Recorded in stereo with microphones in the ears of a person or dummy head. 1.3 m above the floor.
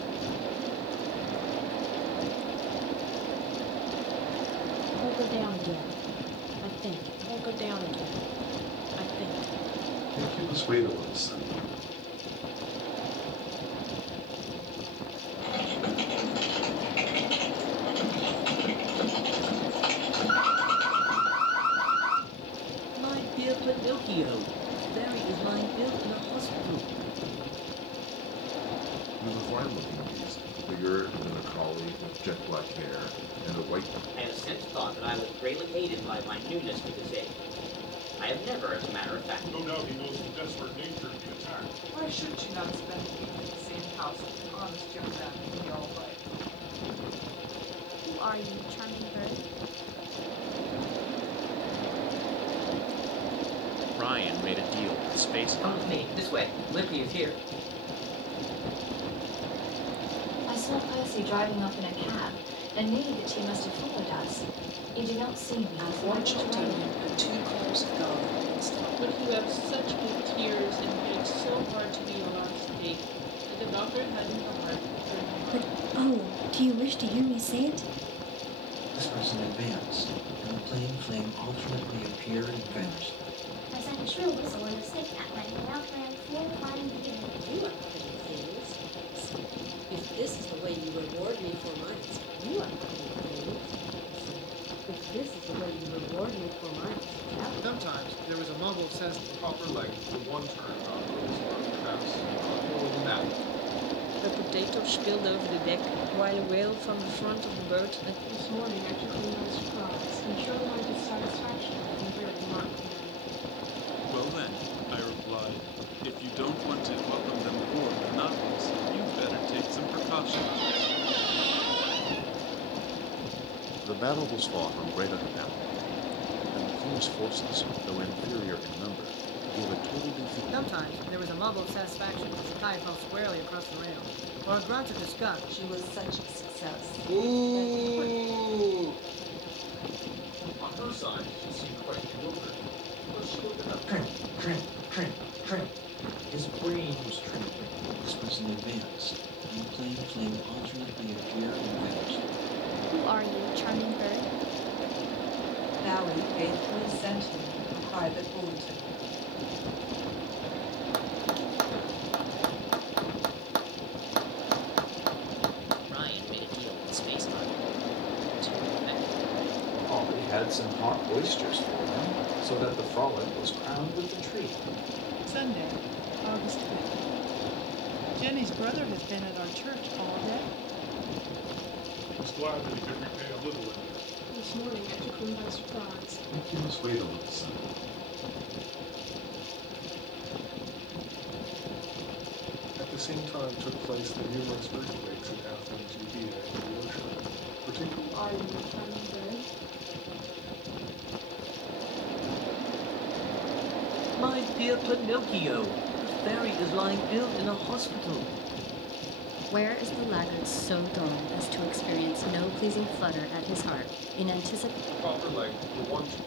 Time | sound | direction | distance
5.0 | a woman speaking | 20° right (ahead or behind) | 1.0 m
7.2 | a woman speaking | 5° right (ahead or behind) | 1.2 m
10.2 | a man speaking | 10° right (ahead or behind) | 5 m
15.4 | typing on a keyboard | 25° left (ahead or behind) | 4 m
20.3 | an alarm | 15° left (ahead or behind) | 2 m
23.0 | a man speaking | 60° right (ahead or behind) | 0.7 m
29.2 | a man speaking | 55° left (ahead or behind) | 1.1 m
34.2 | a man speaking | centre (ahead or behind) | 5 m
39.5 | a man speaking | 5° left (ahead or behind) | 5.5 m
41.9 | a woman speaking | 5° left (ahead or behind) | 4 m
48.1 | a woman speaking | 80° left | 0.9 m
54.0 | a man speaking | 10° right (ahead or behind) | 0.5 m
55.6 | a man speaking | centre (ahead or behind) | 3 m
60.5 | a woman speaking | 20° left (ahead or behind) | 5 m
65.8 | a woman speaking | 20° right (ahead or behind) | 2.5 m
69.0 | a woman speaking | 30° right (ahead or behind) | 2 m
75.5 | a woman speaking | 40° right (ahead or behind) | 1.6 m
79.0 | a man speaking | 5° left (ahead or behind) | 5.5 m
83.7 | a woman speaking | 10° right (ahead or behind) | 5 m
87.4 | a woman speaking | 30° right (ahead or behind) | 2.5 m
92.4 | a woman speaking | 10° left (ahead or behind) | 1.4 m
97.6 | a man speaking | 50° right (ahead or behind) | 0.9 m
99.3 | a man speaking | 10° left (ahead or behind) | 3.5 m
104.2 | a woman speaking | 50° right (ahead or behind) | 0.7 m
108.2 | a woman speaking | 25° left (ahead or behind) | 5 m
114.1 | a man speaking | 80° left | 0.7 m
120.3 | a squeak | 25° right (ahead or behind) | 1.1 m
123.8 | a man speaking | 20° left (ahead or behind) | 0.5 m
130.5 | a man speaking | 70° right (ahead or behind) | 0.6 m
135.5 | a woman speaking | 15° left (ahead or behind) | 2 m
137.1 | a shout | 30° right (ahead or behind) | 0.7 m
140.6 | a man speaking | 25° left (ahead or behind) | 4.5 m
143.9 | a man speaking | 10° left (ahead or behind) | 6 m
148.0 | a man speaking | 35° right (ahead or behind) | 1.8 m
152.9 | a woman speaking | 60° right (ahead or behind) | 0.6 m
155.8 | a woman speaking | 5° left (ahead or behind) | 5 m
160.9 | tapping | 50° right (ahead or behind) | 0.9 m
165.9 | a man speaking | 25° right (ahead or behind) | 0.8 m
169.9 | a man speaking | 25° left (ahead or behind) | 3 m
175.3 | a woman speaking | 45° right (ahead or behind) | 0.9 m
182.1 | a man speaking | 10° left (ahead or behind) | 2.5 m
184.3 | a woman speaking | 20° left (ahead or behind) | 1.2 m
186.3 | a man speaking | 25° right (ahead or behind) | 3 m
192.8 | a man speaking | centre (ahead or behind) | 2.5 m
198.0 | a woman speaking | 40° left (ahead or behind) | 3.5 m
204.2 | a man speaking | 10° right (ahead or behind) | 1.6 m
209.5 | a woman speaking | 55° left (ahead or behind) | 0.7 m
214.9 | a man speaking | 5° right (ahead or behind) | 4.5 m